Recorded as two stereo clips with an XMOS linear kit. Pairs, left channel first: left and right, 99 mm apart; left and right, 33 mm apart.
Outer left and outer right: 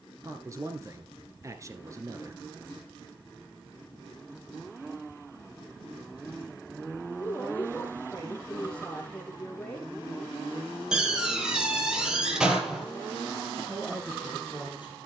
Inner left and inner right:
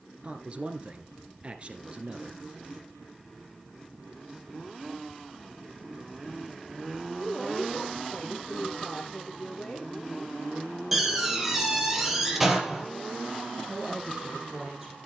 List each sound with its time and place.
0.2 s a man speaking: 30° right (ahead or behind), 1.8 m
7.2 s a woman speaking: 10° left (ahead or behind), 4 m
10.9 s a door slam: 5° right (ahead or behind), 3.5 m
13.6 s a woman speaking: 15° right (ahead or behind), 3 m